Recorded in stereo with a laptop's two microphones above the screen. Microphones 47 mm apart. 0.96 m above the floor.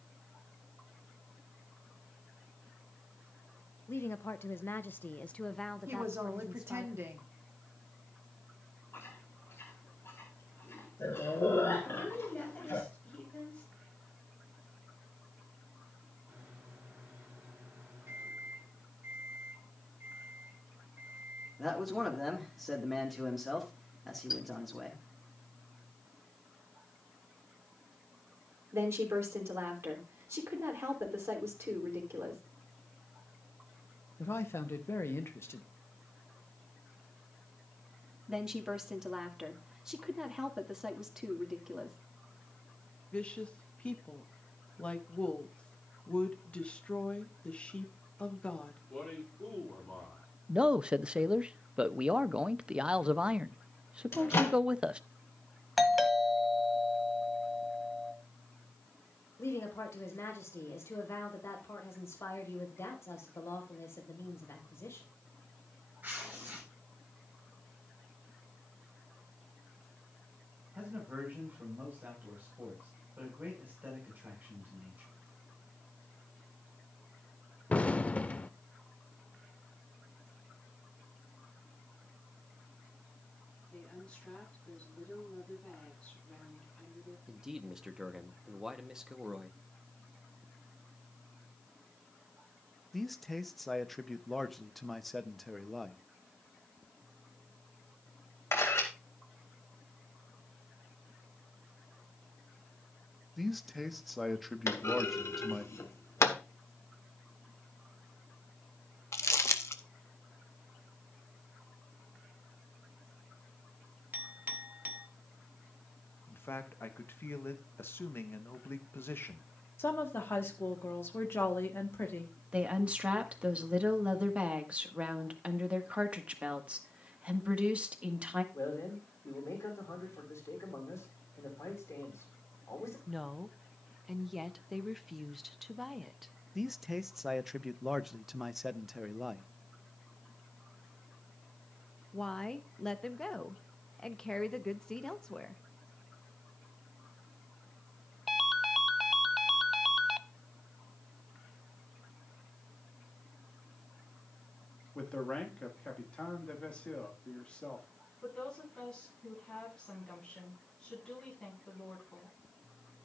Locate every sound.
3.9 s a woman speaking: 60° left (ahead or behind), 0.9 m; by 6.9 s 25° right (ahead or behind), 0.9 m
5.9 s a woman speaking: 60° right (ahead or behind), 1.4 m
8.9 s chewing: 60° left (ahead or behind), 5 m
11.8 s a woman speaking: 30° left (ahead or behind), 5 m
16.3 s a microwave: 50° right (ahead or behind), 4.5 m
21.6 s a man speaking: centre (ahead or behind), 1.9 m
24.3 s a squeak: 5° right (ahead or behind), 0.6 m
28.7 s a woman speaking: 70° right (ahead or behind), 3 m
34.2 s a man speaking: 60° left (ahead or behind), 1.0 m
38.3 s a woman speaking: 10° right (ahead or behind), 2.0 m
43.1 s a woman speaking: 25° left (ahead or behind), 1.0 m
48.9 s a man speaking: 20° left (ahead or behind), 9 m
50.5 s a man speaking: 20° right (ahead or behind), 0.6 m
54.1 s a microwave: 65° left (ahead or behind), 1.6 m
55.8 s a doorbell: centre (ahead or behind), 1.4 m
59.4 s a woman speaking: 80° left, 4 m
66.0 s tearing paper: 45° right (ahead or behind), 5 m
70.8 s a man speaking: 45° right (ahead or behind), 5 m
77.7 s an explosion: 30° left (ahead or behind), 0.7 m
83.7 s a woman speaking: 15° left (ahead or behind), 8.5 m
87.3 s a man speaking: 15° right (ahead or behind), 0.9 m
92.9 s a man speaking: centre (ahead or behind), 0.7 m
98.5 s a camera shutter: 80° left, 2.5 m
103.4 s a man speaking: centre (ahead or behind), 1.2 m
104.7 s a clunk: 75° left (ahead or behind), 1.2 m
109.1 s crumpling: 90° left, 0.8 m
114.1 s a clink: 45° right (ahead or behind), 0.7 m
116.3 s a man speaking: 55° left (ahead or behind), 1.0 m
119.8 s a woman speaking: 55° left (ahead or behind), 1.4 m
122.5 s a woman speaking: 25° right (ahead or behind), 1.6 m
128.5 s a man speaking: 85° left, 5.5 m
133.1 s a woman speaking: 5° right (ahead or behind), 0.6 m
136.6 s a man speaking: 5° right (ahead or behind), 0.7 m
142.1 s a woman speaking: 15° left (ahead or behind), 0.8 m
148.3 s a ringtone: centre (ahead or behind), 0.5 m
154.9 s a man speaking: 25° left (ahead or behind), 1.8 m
158.2 s a woman speaking: 15° left (ahead or behind), 8 m